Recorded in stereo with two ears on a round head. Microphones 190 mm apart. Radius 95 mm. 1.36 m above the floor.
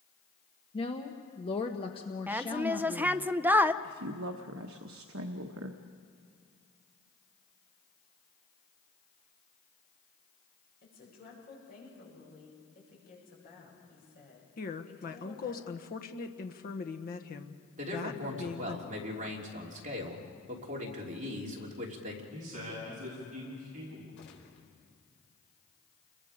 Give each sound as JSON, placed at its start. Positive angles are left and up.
{"t": 0.7, "sound": "a woman speaking", "side_deg": 25, "distance_m": 1.1}
{"t": 2.3, "sound": "a woman speaking", "side_deg": -10, "distance_m": 0.6}
{"t": 3.8, "sound": "a woman speaking", "side_deg": -70, "distance_m": 1.1}
{"t": 10.8, "sound": "a woman speaking", "side_deg": 45, "distance_m": 7.5}
{"t": 14.6, "sound": "a woman speaking", "side_deg": 45, "distance_m": 1.4}
{"t": 17.8, "sound": "a man speaking", "side_deg": -35, "distance_m": 3.0}
{"t": 22.3, "sound": "a man speaking", "side_deg": -40, "distance_m": 8.5}
{"t": 24.2, "sound": "a gunshot", "side_deg": 60, "distance_m": 5.0}